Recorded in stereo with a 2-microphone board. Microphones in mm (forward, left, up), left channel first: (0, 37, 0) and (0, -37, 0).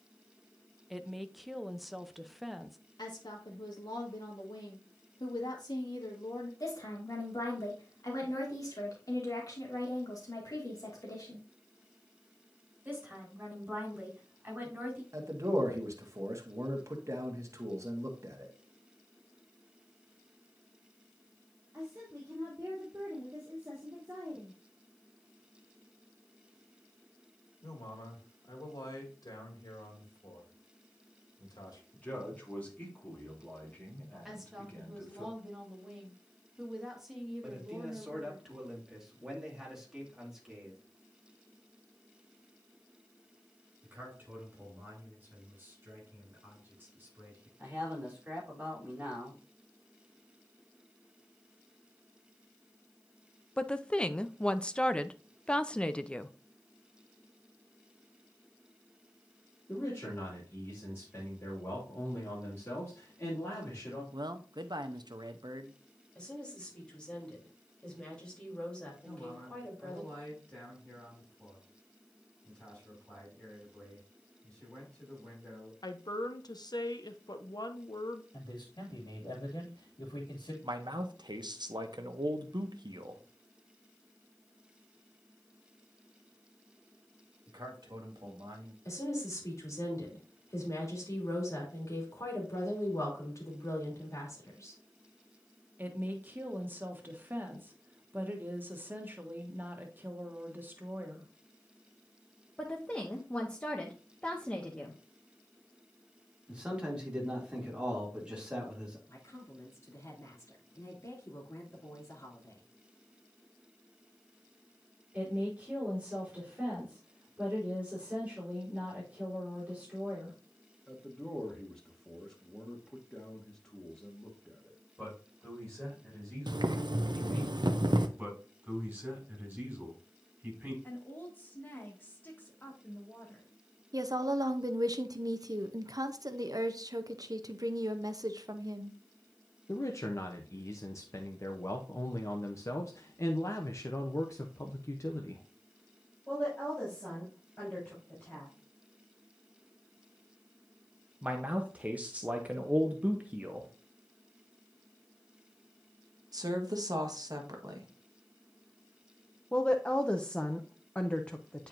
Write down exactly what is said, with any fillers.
It may kill in self-defense. As Falcon, who has long been on the wing, who, without seeing either Lord... This time, running blindly, I went northeastward, in a direction at right angles to my previous expedition. This time, running blindly, I went north... At the door he was to force, Warner put down his tools and looked at it. I simply cannot bear the burden of this incessant anxiety. No, Mama. I will lie down here on the floor. Natasha. Judge was equally obliging and As Falcon, who has long been on the wing, who, without seeing either... But Athena soared up to Olympus when they had escaped unscathed. The carved totem pole monuments are the most striking of the objects displayed here. I haven't a scrap about me now. But the thing, once started, fascinated you. The rich are not at ease in spending their wealth only on themselves and lavish it on... Well, goodbye, Mister Redbird. As soon as the speech was ended, His Majesty rose up and gave quite a breath. I will lie down here on the floor, Natasha replied irritably, and she went to the window. I burn to say if but one word... And this can be made evident if we consider... My mouth tastes like an old boot heel. Carved totem pole monument. As soon as the speech was ended, His Majesty rose up and gave quite a brotherly welcome to the brilliant ambassadors. It may kill in self-defense, but it is essentially not a killer or destroyer. But the thing, once started, fascinated you. And sometimes he did not think at all, but just sat with his... My compliments to the headmaster, and I beg he will grant the boys a holiday. It may kill in self-defense, but it is essentially not a killer or destroyer. At the door he was to force, Warner put down his tools and looked at it. But though he sat at his easel, he painted. But though he sat at his easel, he painted. An old snag sticks up in the water. He has all along been wishing to meet you and constantly urged Chokichi to bring you a message from him. The rich are not at ease in spending their wealth only on themselves and lavish it on works of public utility. Well, the eldest son undertook the task. My mouth tastes like an old boot heel. Serve the sauce separately. Well, the eldest son undertook the task.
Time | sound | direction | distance
0.9 | a woman speaking | centre (ahead or behind) | 0.6 m
3.0 | a woman speaking | 70° left (ahead or behind) | 2 m
6.6 | a woman speaking | 50° left (ahead or behind) | 2 m
12.8 | a woman speaking | 25° right (ahead or behind) | 4.5 m
15.1 | a man speaking | 40° right (ahead or behind) | 1.2 m
21.7 | a woman speaking | 25° right (ahead or behind) | 3 m
27.6 | a man speaking | 60° left (ahead or behind) | 2.5 m
31.9 | a man speaking | 20° left (ahead or behind) | 3 m
34.2 | a woman speaking | 5° right (ahead or behind) | 1.9 m
37.4 | a man speaking | 5° right (ahead or behind) | 2 m
43.8 | a man speaking | 25° right (ahead or behind) | 4.5 m
47.6 | a man speaking | 25° right (ahead or behind) | 3.5 m
53.6 | a woman speaking | 15° left (ahead or behind) | 0.5 m
59.7 | a man speaking | 30° left (ahead or behind) | 2.5 m
64.1 | a man speaking | 65° right (ahead or behind) | 0.7 m
66.2 | a woman speaking | 15° left (ahead or behind) | 3 m
69.0 | a man speaking | 10° left (ahead or behind) | 5.5 m
75.8 | a woman speaking | 65° left (ahead or behind) | 0.8 m
78.3 | a man speaking | 80° left | 2.5 m
80.6 | a man speaking | 70° right (ahead or behind) | 1.0 m
87.5 | a man speaking | 65° right (ahead or behind) | 1.8 m
88.8 | a woman speaking | 45° left (ahead or behind) | 3 m
95.8 | a woman speaking | 25° right (ahead or behind) | 1.3 m
102.6 | a woman speaking | 20° left (ahead or behind) | 0.9 m
106.5 | a man speaking | 15° right (ahead or behind) | 2.5 m
109.1 | a woman speaking | 40° left (ahead or behind) | 2.5 m
115.1 | a woman speaking | 20° right (ahead or behind) | 4 m
120.9 | a man speaking | 10° left (ahead or behind) | 1.1 m
125.0 | a man speaking | 10° left (ahead or behind) | 5 m
126.5 | boiling | 75° right (ahead or behind) | 0.6 m
128.2 | a man speaking | 20° right (ahead or behind) | 5 m
130.8 | a woman speaking | 25° left (ahead or behind) | 1.9 m
133.9 | a woman speaking | 55° right (ahead or behind) | 0.7 m
139.7 | a man speaking | 40° left (ahead or behind) | 0.7 m
146.3 | a woman speaking | 20° left (ahead or behind) | 5 m
151.2 | a man speaking | 20° right (ahead or behind) | 0.7 m
156.3 | a woman speaking | 55° right (ahead or behind) | 1.3 m
159.5 | a woman speaking | 15° left (ahead or behind) | 0.5 m